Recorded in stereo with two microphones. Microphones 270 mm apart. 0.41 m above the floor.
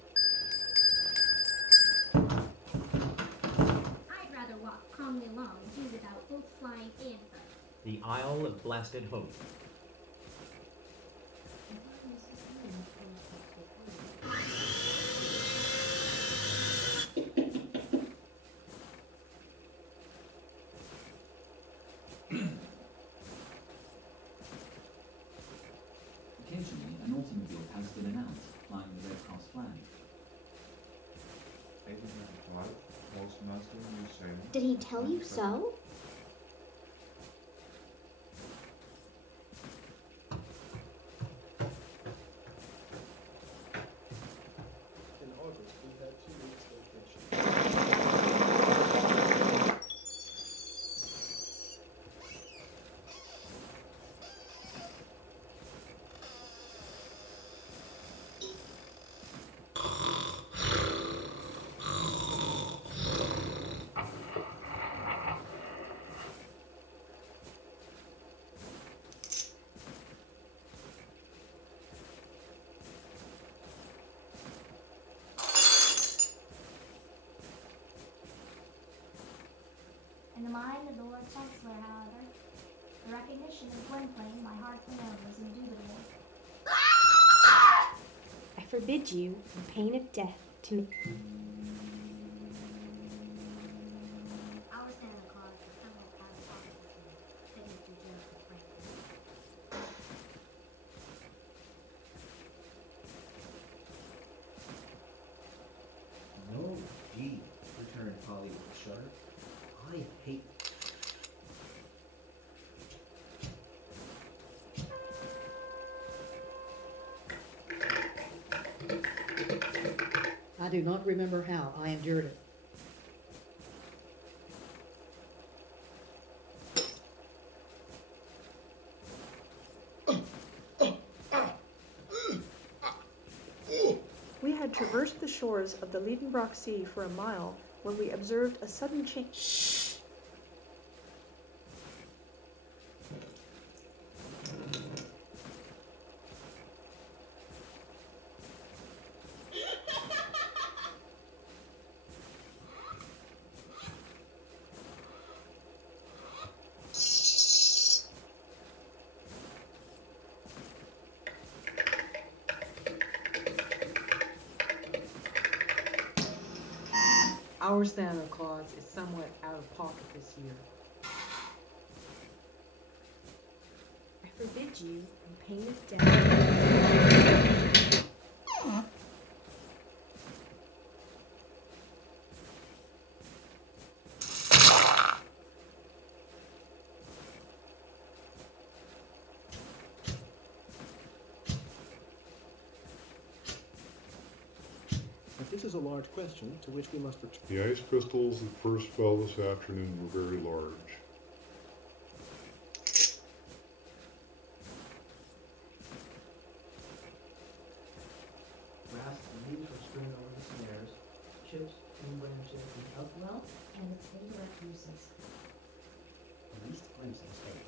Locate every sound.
0.2 s a bell: 10° right (ahead or behind), 1.7 m
2.1 s a rattle: 70° right (ahead or behind), 1.6 m
4.1 s a woman speaking: 10° right (ahead or behind), 4 m
7.8 s a man speaking: 10° right (ahead or behind), 1.6 m
11.7 s a woman speaking: 55° right (ahead or behind), 1.7 m
14.2 s sawing: 50° left (ahead or behind), 0.9 m
17.2 s knocking: 50° right (ahead or behind), 4.5 m
22.3 s throat clearing: 35° right (ahead or behind), 5 m
26.4 s a man speaking: 5° left (ahead or behind), 4 m
31.9 s a man speaking: 50° right (ahead or behind), 2.5 m
34.5 s a woman speaking: centre (ahead or behind), 1.4 m
40.3 s running footsteps: 60° right (ahead or behind), 0.9 m; by 45.1 s 35° right (ahead or behind), 5.5 m
45.2 s a man speaking: 25° right (ahead or behind), 1.7 m
47.3 s boiling: 25° right (ahead or behind), 1.0 m
49.8 s a chime: 35° left (ahead or behind), 1.5 m
51.9 s a squeak: 15° right (ahead or behind), 3 m
58.4 s a cowbell: 15° right (ahead or behind), 4.5 m
59.8 s snoring: 40° right (ahead or behind), 1.3 m
64.0 s writing: 50° left (ahead or behind), 1.0 m
69.1 s tearing paper: 80° right, 1.3 m
75.4 s breaking glass: 80° right, 2.0 m
80.3 s a woman speaking: 10° right (ahead or behind), 5 m
86.7 s a scream: 15° left (ahead or behind), 2.5 m
88.6 s a woman speaking: 25° right (ahead or behind), 1.0 m
90.9 s a microwave: 30° right (ahead or behind), 3 m
94.7 s a woman speaking: 75° right (ahead or behind), 5 m
99.7 s a gunshot: 10° right (ahead or behind), 1.4 m
106.4 s a man speaking: 60° right (ahead or behind), 4 m
110.6 s a camera shutter: 65° right (ahead or behind), 0.8 m
112.9 s a whoosh: 80° right, 5 m
114.9 s a trumpet: 30° right (ahead or behind), 1.5 m
117.3 s typing on a keyboard: 35° left (ahead or behind), 3.5 m
120.6 s a man speaking: 25° right (ahead or behind), 1.0 m
126.8 s breaking glass: 15° left (ahead or behind), 1.4 m
130.1 s a shout: 45° right (ahead or behind), 1.1 m
134.4 s a woman speaking: 10° left (ahead or behind), 1.0 m
139.3 s a hiss: 50° left (ahead or behind), 0.8 m
143.1 s dripping: 70° right (ahead or behind), 2 m
149.5 s laughter: 20° right (ahead or behind), 1.2 m
152.6 s a zipper: 40° left (ahead or behind), 2.5 m
156.9 s a rattle: 20° left (ahead or behind), 0.9 m
161.3 s typing on a keyboard: 25° right (ahead or behind), 1.8 m
166.2 s an alarm: 25° right (ahead or behind), 3.5 m
167.6 s a woman speaking: 5° right (ahead or behind), 1.2 m
171.0 s dishes clattering: 75° right (ahead or behind), 5 m
174.2 s a woman speaking: 40° right (ahead or behind), 1.3 m
176.0 s a sliding door: 35° left (ahead or behind), 0.5 m
178.5 s a cupboard door: 15° left (ahead or behind), 1.1 m
184.2 s a splash: 70° right (ahead or behind), 0.5 m
189.5 s a whoosh: 55° right (ahead or behind), 2.5 m
195.4 s a man speaking: 20° left (ahead or behind), 1.0 m
197.5 s a man speaking: 30° left (ahead or behind), 1.2 m
202.7 s tearing paper: 35° right (ahead or behind), 0.8 m
208.9 s a man speaking: 5° right (ahead or behind), 4.5 m
213.1 s a woman speaking: 50° right (ahead or behind), 3.5 m
216.5 s a man speaking: 25° left (ahead or behind), 2 m